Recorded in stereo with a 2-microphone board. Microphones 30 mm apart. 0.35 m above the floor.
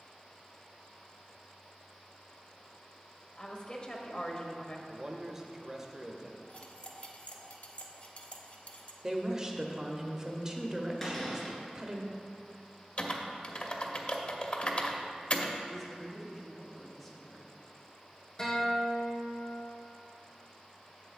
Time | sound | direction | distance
3.4 | a woman speaking | 35° left (ahead or behind) | 1.2 m
4.9 | a man speaking | 20° right (ahead or behind) | 0.8 m
6.5 | cutlery clinking | 55° left (ahead or behind) | 0.9 m
9.0 | a woman speaking | 20° right (ahead or behind) | 0.8 m
11.0 | a cupboard door | 5° left (ahead or behind) | 3 m
13.0 | typing on a keyboard | 40° left (ahead or behind) | 0.8 m
15.7 | a woman speaking | 5° left (ahead or behind) | 2.0 m
18.4 | a guitar | 25° left (ahead or behind) | 2.5 m